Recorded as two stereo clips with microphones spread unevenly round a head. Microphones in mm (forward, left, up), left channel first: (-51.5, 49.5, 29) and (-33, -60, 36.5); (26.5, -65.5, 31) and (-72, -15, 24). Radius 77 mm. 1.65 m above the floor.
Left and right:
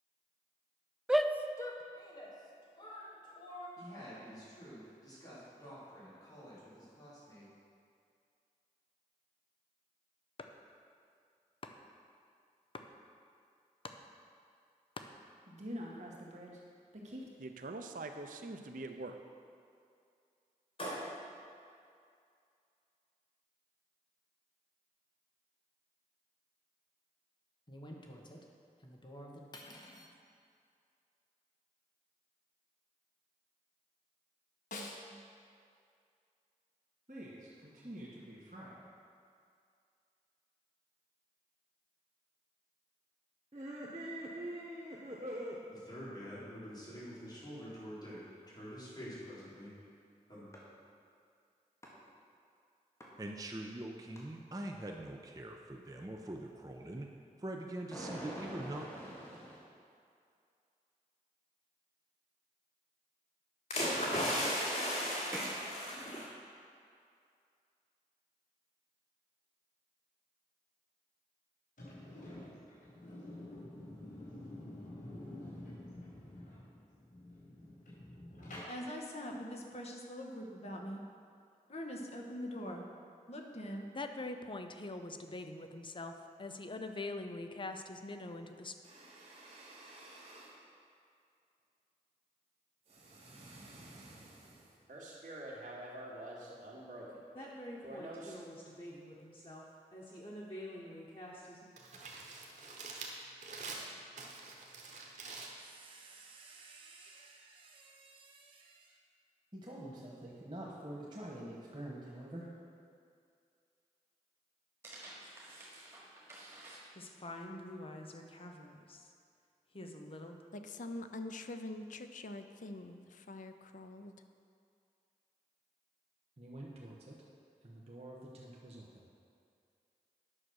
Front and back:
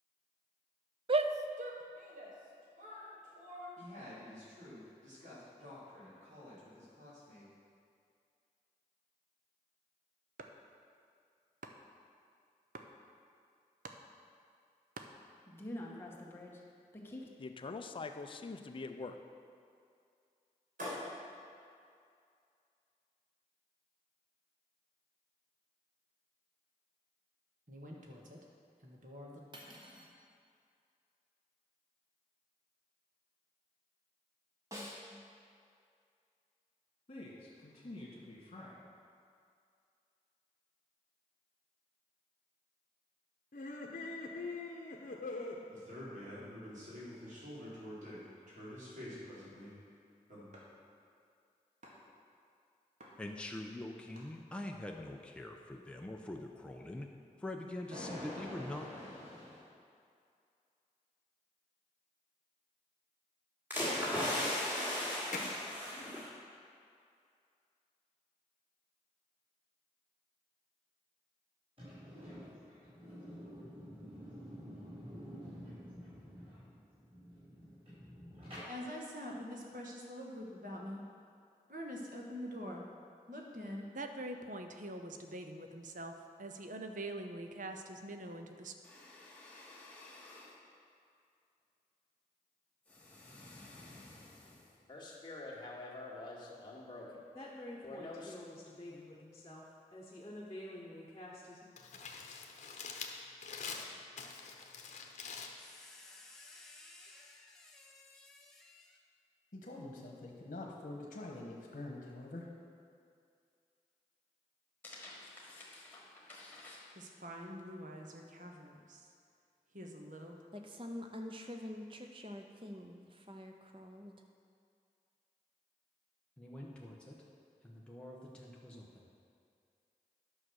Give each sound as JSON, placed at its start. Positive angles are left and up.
{"t": 1.1, "sound": "a shout", "azimuth_deg": -160, "distance_m": 0.5}
{"t": 3.8, "sound": "a woman speaking", "azimuth_deg": 155, "distance_m": 3.5}
{"t": 10.4, "sound": "chopping", "azimuth_deg": 145, "distance_m": 0.6}
{"t": 15.5, "sound": "a woman speaking", "azimuth_deg": -100, "distance_m": 2.0}
{"t": 17.4, "sound": "a man speaking", "azimuth_deg": -70, "distance_m": 0.7}
{"t": 20.8, "sound": "a thud", "azimuth_deg": 135, "distance_m": 3.5}
{"t": 27.7, "sound": "a man speaking", "azimuth_deg": 145, "distance_m": 1.4}
{"t": 29.5, "sound": "cutlery clinking", "azimuth_deg": 125, "distance_m": 0.8}
{"t": 34.7, "sound": "a snare drum", "azimuth_deg": 80, "distance_m": 0.8}
{"t": 37.1, "sound": "a man speaking", "azimuth_deg": -50, "distance_m": 1.8}
{"t": 43.5, "sound": "laughter", "azimuth_deg": -30, "distance_m": 0.9}
{"t": 45.7, "sound": "a man speaking", "azimuth_deg": 155, "distance_m": 4.0}
{"t": 50.5, "sound": "chopping", "azimuth_deg": 165, "distance_m": 1.9}
{"t": 53.2, "sound": "a man speaking", "azimuth_deg": -95, "distance_m": 0.6}
{"t": 57.9, "sound": "an explosion", "azimuth_deg": 170, "distance_m": 3.0}
{"t": 63.7, "sound": "a splash", "azimuth_deg": 75, "distance_m": 1.4}
{"t": 65.3, "sound": "hammering", "azimuth_deg": -10, "distance_m": 0.9}
{"t": 71.8, "sound": "a sliding door", "azimuth_deg": 95, "distance_m": 4.5}
{"t": 78.7, "sound": "a woman speaking", "azimuth_deg": 125, "distance_m": 1.2}
{"t": 84.0, "sound": "a woman speaking", "azimuth_deg": 145, "distance_m": 0.7}
{"t": 88.8, "sound": "breathing", "azimuth_deg": -105, "distance_m": 1.8}
{"t": 94.9, "sound": "a man speaking", "azimuth_deg": -75, "distance_m": 2.0}
{"t": 97.3, "sound": "a woman speaking", "azimuth_deg": 45, "distance_m": 0.8}
{"t": 101.8, "sound": "crumpling", "azimuth_deg": -45, "distance_m": 1.1}
{"t": 105.6, "sound": "a squeak", "azimuth_deg": -110, "distance_m": 1.0}
{"t": 109.5, "sound": "a man speaking", "azimuth_deg": -30, "distance_m": 1.2}
{"t": 114.8, "sound": "tearing paper", "azimuth_deg": -65, "distance_m": 1.5}
{"t": 117.0, "sound": "a woman speaking", "azimuth_deg": 140, "distance_m": 1.0}
{"t": 120.5, "sound": "a woman speaking", "azimuth_deg": 95, "distance_m": 0.6}
{"t": 126.4, "sound": "a man speaking", "azimuth_deg": -105, "distance_m": 1.0}